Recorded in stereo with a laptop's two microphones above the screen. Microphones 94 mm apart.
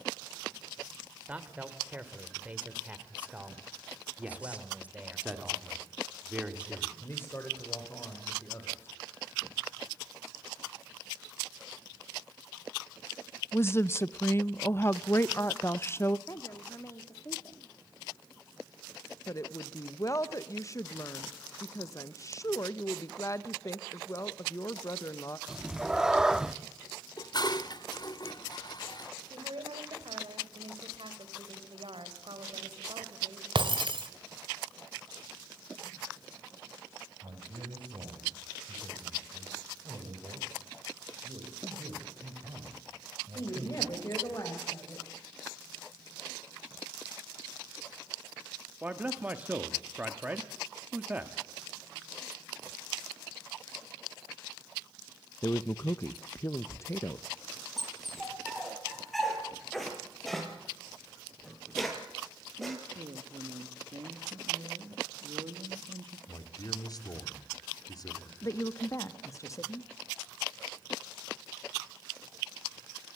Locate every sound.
1.3 s a man speaking: 15° right (ahead or behind), 3 m
4.2 s a man speaking: 15° right (ahead or behind), 2.5 m
7.0 s a man speaking: 25° left (ahead or behind), 4.5 m
13.5 s a woman speaking: 30° left (ahead or behind), 0.7 m
16.3 s a woman speaking: 35° left (ahead or behind), 1.6 m
19.3 s a woman speaking: 35° left (ahead or behind), 1.1 m
25.5 s a cat meowing: 5° right (ahead or behind), 0.6 m
27.2 s dishes clattering: 50° left (ahead or behind), 1.5 m
29.3 s a woman speaking: 85° right, 4 m
33.5 s breaking glass: 70° right (ahead or behind), 2 m
37.2 s a man speaking: 70° right (ahead or behind), 5 m
43.4 s a woman speaking: 40° left (ahead or behind), 5 m
48.8 s a man speaking: 20° right (ahead or behind), 1.6 m
55.4 s a man speaking: 30° left (ahead or behind), 0.5 m
57.8 s a dog barking: centre (ahead or behind), 6 m
62.6 s a woman speaking: 70° right (ahead or behind), 1.7 m
66.3 s a man speaking: 45° left (ahead or behind), 2.0 m
68.4 s a woman speaking: 35° left (ahead or behind), 1.7 m